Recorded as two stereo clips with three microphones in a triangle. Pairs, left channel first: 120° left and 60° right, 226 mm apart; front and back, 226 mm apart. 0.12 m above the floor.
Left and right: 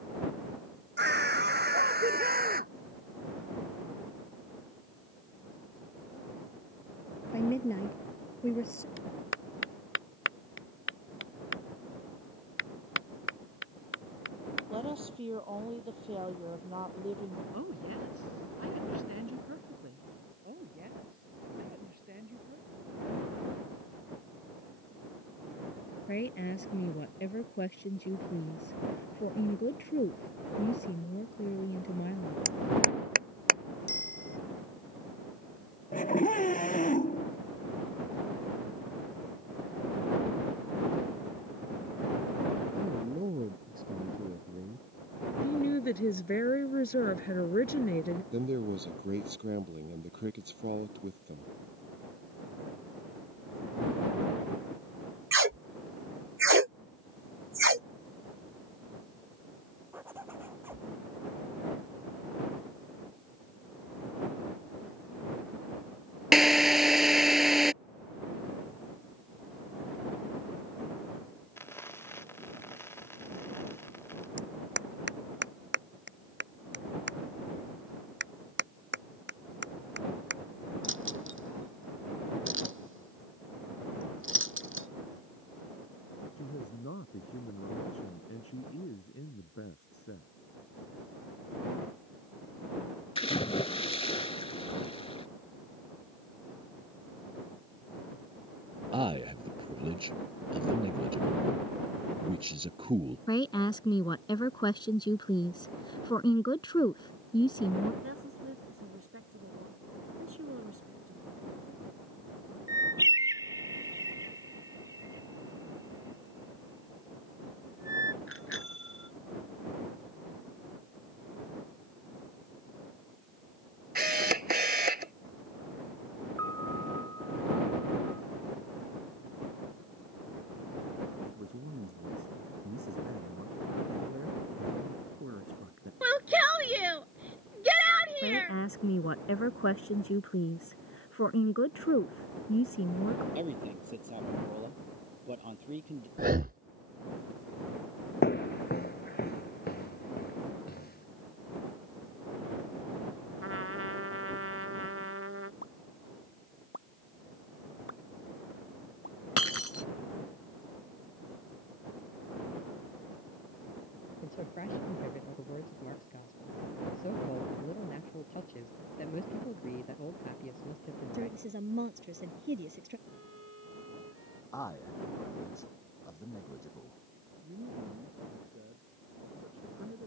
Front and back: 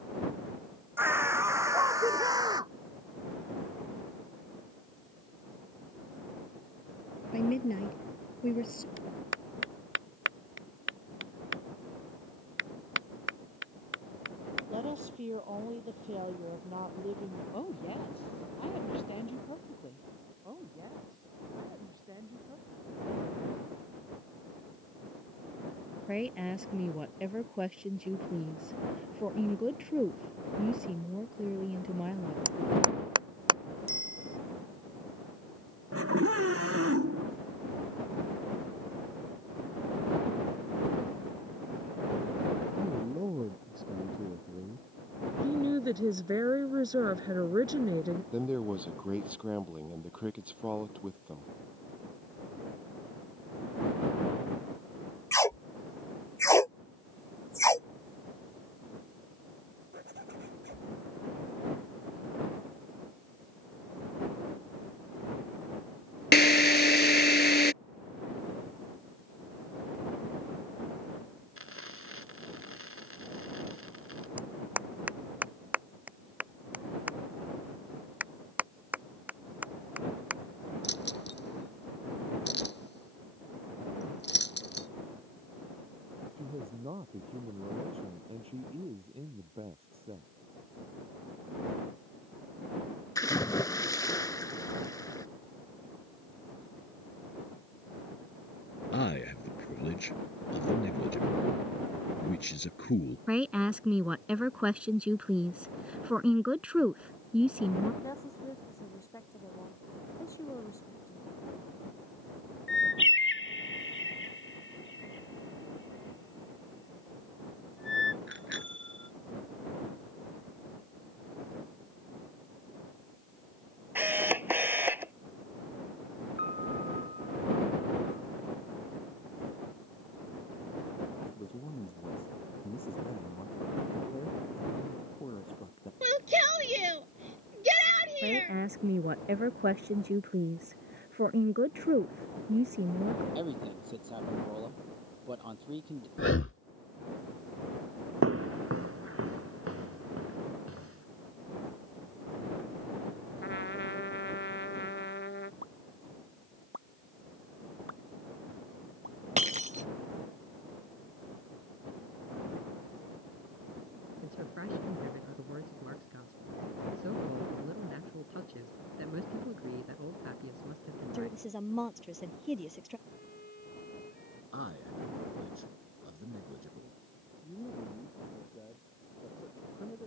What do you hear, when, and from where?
1.0 s a scream: 100° right; by 2.7 s 110° right
7.3 s a woman speaking: 45° left
9.0 s a clap: 150° left
14.7 s a woman speaking: 125° right
17.5 s a woman speaking: 65° right
20.4 s a woman speaking: 105° right
26.1 s a woman speaking: 95° left
32.5 s a clap: 110° right
33.9 s a bicycle bell: 160° left
35.9 s a scream: 175° left
42.8 s a man speaking: 110° right
45.4 s a woman speaking: 115° left
48.3 s a man speaking: 95° right
55.3 s tape being pulled: 75° right
59.9 s a zipper: 140° right
66.3 s a drill: 30° left
71.6 s frying: 160° right
74.4 s a clap: 95° right
80.8 s keys jangling: 35° right
86.4 s a man speaking: 115° left
93.2 s a splash: 70° left
98.9 s a man speaking: straight ahead
103.3 s a woman speaking: 105° left
108.0 s a woman speaking: 75° right
112.7 s a bird: 15° left
118.3 s a bicycle bell: 145° left
124.0 s a camera shutter: 100° right
126.4 s a piano: 45° right
131.3 s a man speaking: 65° right
136.0 s a shout: 140° right
138.2 s a woman speaking: 135° left
143.3 s a man speaking: 115° right
146.2 s breathing: 15° right
148.2 s footsteps: 165° left; by 151.0 s 170° left
153.4 s a trumpet: 40° right
155.6 s a pop: 150° left
159.4 s breaking glass: 120° left
164.2 s a man speaking: 175° left
171.1 s a woman speaking: 90° right
173.1 s a violin: 50° right
174.5 s a man speaking: 165° right
177.4 s a man speaking: 75° right